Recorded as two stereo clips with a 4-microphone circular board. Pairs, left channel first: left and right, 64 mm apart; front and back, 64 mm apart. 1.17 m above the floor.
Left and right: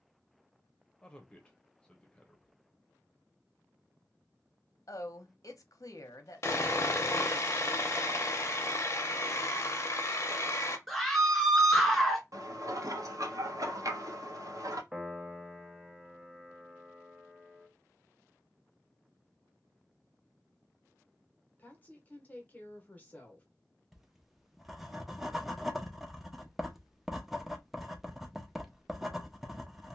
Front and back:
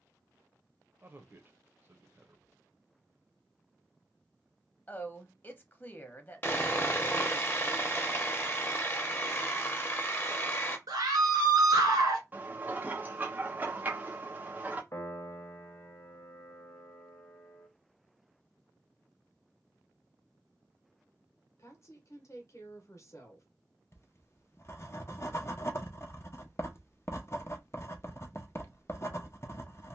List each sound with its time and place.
1.0 s a man speaking: 155° left, 0.7 m
4.9 s a woman speaking: 60° left, 0.7 m
6.4 s sawing: 50° left, 0.7 m
10.9 s a scream: 175° right, 1.5 m
12.3 s dishes clattering: 115° right, 0.7 m
14.9 s a piano: 10° right, 0.6 m
21.6 s a woman speaking: 30° left, 0.9 m
23.9 s writing: 5° right, 0.5 m